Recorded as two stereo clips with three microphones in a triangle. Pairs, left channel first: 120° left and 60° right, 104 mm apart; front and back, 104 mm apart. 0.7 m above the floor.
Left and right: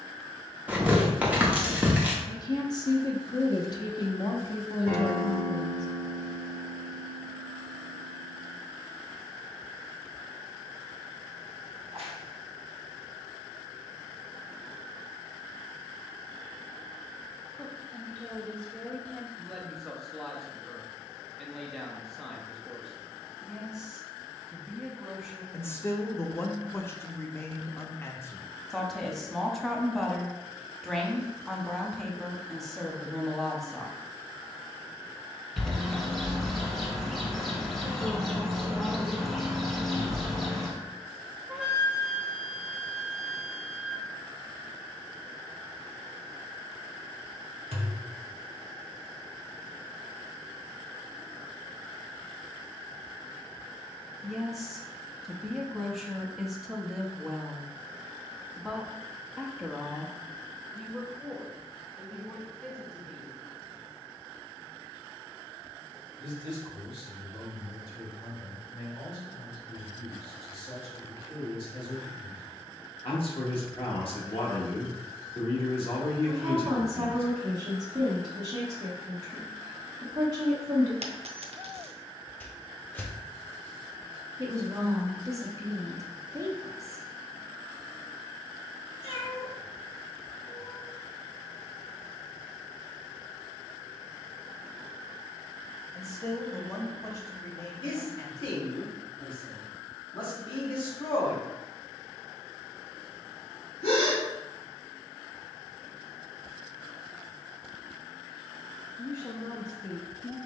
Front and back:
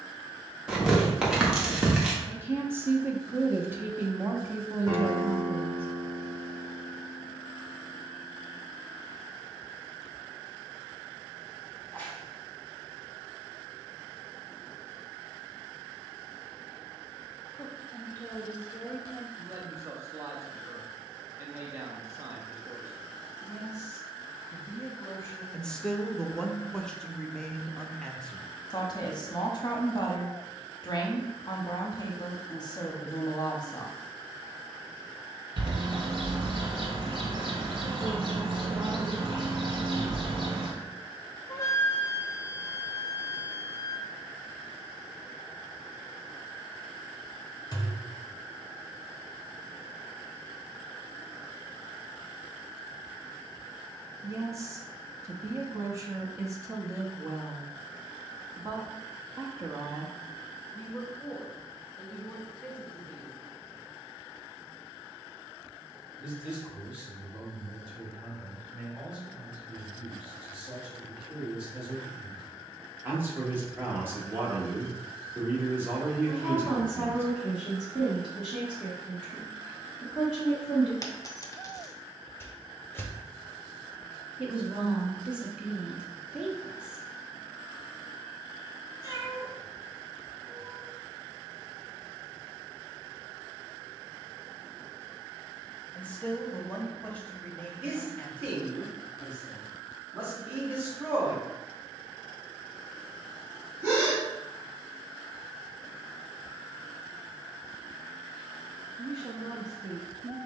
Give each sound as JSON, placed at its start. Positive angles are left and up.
{"t": 0.7, "sound": "tearing paper", "azimuth_deg": -110, "distance_m": 1.0}
{"t": 2.3, "sound": "a woman speaking", "azimuth_deg": 120, "distance_m": 0.7}
{"t": 4.9, "sound": "a guitar", "azimuth_deg": 125, "distance_m": 1.8}
{"t": 11.8, "sound": "a crack", "azimuth_deg": -70, "distance_m": 1.0}
{"t": 17.5, "sound": "a woman speaking", "azimuth_deg": 50, "distance_m": 0.6}
{"t": 19.4, "sound": "a man speaking", "azimuth_deg": -150, "distance_m": 0.6}
{"t": 23.4, "sound": "a woman speaking", "azimuth_deg": 25, "distance_m": 1.1}
{"t": 25.5, "sound": "a man speaking", "azimuth_deg": 75, "distance_m": 0.6}
{"t": 28.7, "sound": "a woman speaking", "azimuth_deg": 30, "distance_m": 0.7}
{"t": 35.6, "sound": "a bird", "azimuth_deg": -150, "distance_m": 1.1}
{"t": 41.5, "sound": "a flute", "azimuth_deg": 15, "distance_m": 0.6}
{"t": 47.7, "sound": "a thud", "azimuth_deg": -50, "distance_m": 0.7}
{"t": 54.2, "sound": "a woman speaking", "azimuth_deg": -150, "distance_m": 0.8}
{"t": 60.7, "sound": "a woman speaking", "azimuth_deg": 40, "distance_m": 1.0}
{"t": 66.2, "sound": "a man speaking", "azimuth_deg": 100, "distance_m": 2.0}
{"t": 73.0, "sound": "a man speaking", "azimuth_deg": 110, "distance_m": 1.2}
{"t": 76.3, "sound": "a woman speaking", "azimuth_deg": -100, "distance_m": 1.0}
{"t": 81.0, "sound": "a dropped coin", "azimuth_deg": -55, "distance_m": 0.5}
{"t": 82.4, "sound": "a whoosh", "azimuth_deg": 55, "distance_m": 0.6}
{"t": 84.4, "sound": "a woman speaking", "azimuth_deg": -105, "distance_m": 1.0}
{"t": 89.0, "sound": "a cat meowing", "azimuth_deg": 120, "distance_m": 2.0}
{"t": 96.0, "sound": "a man speaking", "azimuth_deg": 70, "distance_m": 1.0}
{"t": 97.8, "sound": "a man speaking", "azimuth_deg": 110, "distance_m": 1.5}
{"t": 103.8, "sound": "a gasp", "azimuth_deg": 110, "distance_m": 1.9}
{"t": 109.0, "sound": "a woman speaking", "azimuth_deg": 165, "distance_m": 0.5}